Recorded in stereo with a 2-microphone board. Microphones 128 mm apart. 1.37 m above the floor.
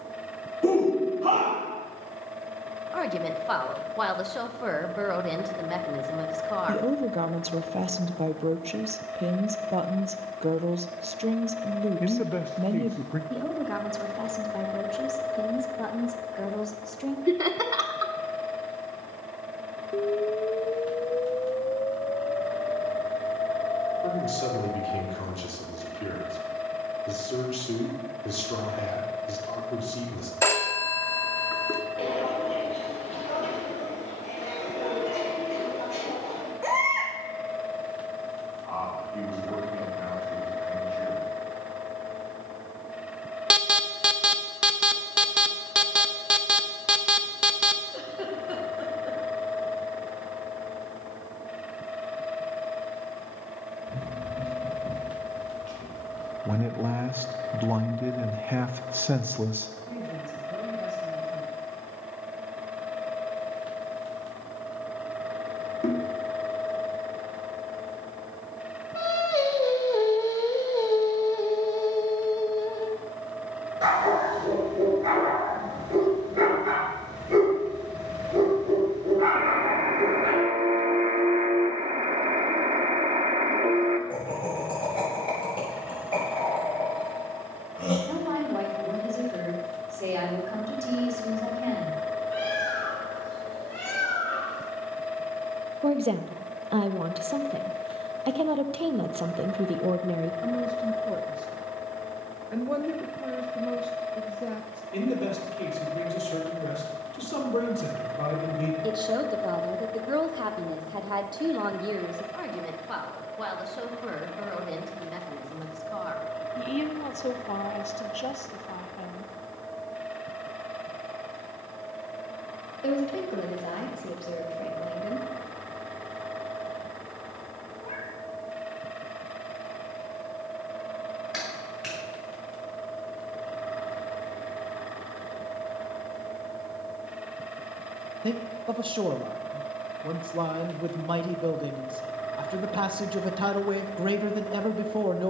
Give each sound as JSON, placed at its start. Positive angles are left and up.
{"t": 0.6, "sound": "a shout", "side_deg": 20, "distance_m": 0.8}
{"t": 2.9, "sound": "a woman speaking", "side_deg": 0, "distance_m": 1.3}
{"t": 6.7, "sound": "a woman speaking", "side_deg": -55, "distance_m": 0.6}
{"t": 12.0, "sound": "a man speaking", "side_deg": 15, "distance_m": 0.6}
{"t": 13.3, "sound": "a woman speaking", "side_deg": 5, "distance_m": 1.4}
{"t": 17.3, "sound": "laughter", "side_deg": -25, "distance_m": 1.2}
{"t": 19.9, "sound": "an explosion", "side_deg": 35, "distance_m": 0.6}
{"t": 24.0, "sound": "a man speaking", "side_deg": 50, "distance_m": 3.0}
{"t": 30.4, "sound": "a phone ringing", "side_deg": 20, "distance_m": 1.3}
{"t": 32.0, "sound": "footsteps", "side_deg": 50, "distance_m": 2.0}
{"t": 36.6, "sound": "a baby crying", "side_deg": -20, "distance_m": 3.0}
{"t": 38.6, "sound": "a man speaking", "side_deg": -15, "distance_m": 8.0}
{"t": 43.5, "sound": "an alarm", "side_deg": -5, "distance_m": 1.1}
{"t": 47.9, "sound": "a giggle", "side_deg": -10, "distance_m": 2.5}
{"t": 53.9, "sound": "running footsteps", "side_deg": 35, "distance_m": 6.0}
{"t": 56.5, "sound": "a man speaking", "side_deg": -15, "distance_m": 0.6}
{"t": 59.9, "sound": "a woman speaking", "side_deg": -30, "distance_m": 6.5}
{"t": 65.8, "sound": "knocking", "side_deg": 60, "distance_m": 1.8}
{"t": 69.0, "sound": "singing", "side_deg": 25, "distance_m": 1.7}
{"t": 73.8, "sound": "a dog barking", "side_deg": -30, "distance_m": 4.5}
{"t": 79.3, "sound": "a buzzer", "side_deg": -55, "distance_m": 1.2}
{"t": 84.1, "sound": "laughter", "side_deg": 40, "distance_m": 6.5}
{"t": 88.1, "sound": "a woman speaking", "side_deg": -20, "distance_m": 4.0}
{"t": 92.3, "sound": "a bird", "side_deg": 15, "distance_m": 5.5}
{"t": 95.8, "sound": "a woman speaking", "side_deg": -50, "distance_m": 0.7}
{"t": 100.4, "sound": "a woman speaking", "side_deg": -10, "distance_m": 0.8}
{"t": 104.9, "sound": "a man speaking", "side_deg": 60, "distance_m": 3.5}
{"t": 108.8, "sound": "a woman speaking", "side_deg": -35, "distance_m": 1.1}
{"t": 112.3, "sound": "a woman speaking", "side_deg": 0, "distance_m": 2.0}
{"t": 116.6, "sound": "a woman speaking", "side_deg": 60, "distance_m": 1.0}
{"t": 122.8, "sound": "a woman speaking", "side_deg": 80, "distance_m": 2.5}
{"t": 127.8, "sound": "a cat meowing", "side_deg": 55, "distance_m": 4.0}
{"t": 131.3, "sound": "a clap", "side_deg": 0, "distance_m": 6.0}
{"t": 138.2, "sound": "a man speaking", "side_deg": -40, "distance_m": 0.8}